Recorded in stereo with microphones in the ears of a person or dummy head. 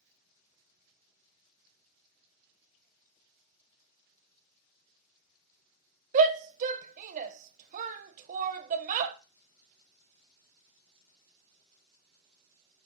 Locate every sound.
6.1 s a shout: 45° right (ahead or behind), 0.6 m